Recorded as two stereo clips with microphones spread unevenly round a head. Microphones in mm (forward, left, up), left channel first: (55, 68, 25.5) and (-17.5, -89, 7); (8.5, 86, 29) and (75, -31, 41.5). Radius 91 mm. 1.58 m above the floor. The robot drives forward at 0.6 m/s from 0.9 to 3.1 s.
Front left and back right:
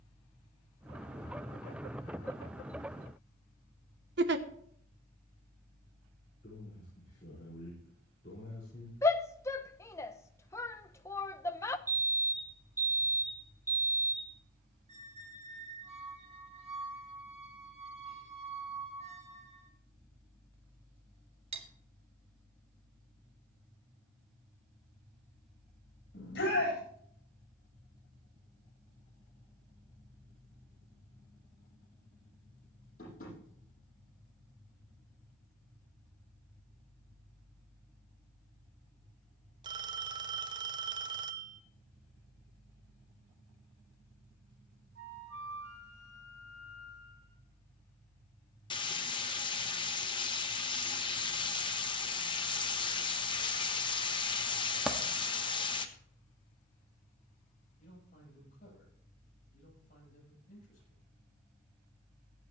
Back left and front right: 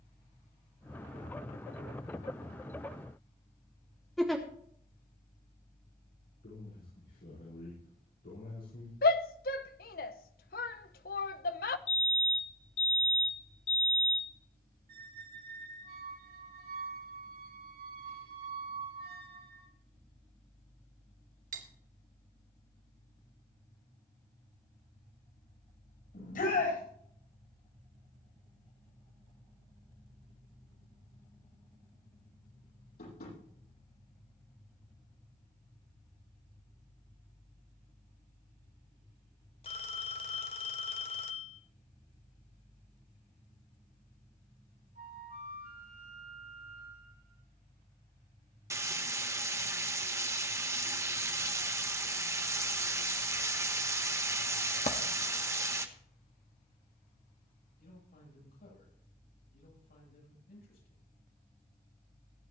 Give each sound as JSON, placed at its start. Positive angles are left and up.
{"t": 4.2, "sound": "a giggle", "azimuth_deg": -150, "distance_m": 0.9}
{"t": 6.4, "sound": "a man speaking", "azimuth_deg": 115, "distance_m": 5.5}
{"t": 9.0, "sound": "a shout", "azimuth_deg": 135, "distance_m": 0.8}
{"t": 11.9, "sound": "a fire alarm", "azimuth_deg": 165, "distance_m": 4.5}
{"t": 14.9, "sound": "a squeak", "azimuth_deg": -60, "distance_m": 4.5}
{"t": 21.5, "sound": "cutlery clinking", "azimuth_deg": -60, "distance_m": 1.6}
{"t": 26.1, "sound": "a shout", "azimuth_deg": 100, "distance_m": 9.5}
{"t": 33.0, "sound": "tapping", "azimuth_deg": 110, "distance_m": 8.5}
{"t": 39.6, "sound": "a phone ringing", "azimuth_deg": 175, "distance_m": 0.6}
{"t": 45.0, "sound": "a flute", "azimuth_deg": -105, "distance_m": 8.0}
{"t": 48.7, "sound": "frying", "azimuth_deg": 5, "distance_m": 1.2}
{"t": 54.9, "sound": "a dropped coin", "azimuth_deg": 155, "distance_m": 1.2}
{"t": 57.8, "sound": "a man speaking", "azimuth_deg": 115, "distance_m": 9.5}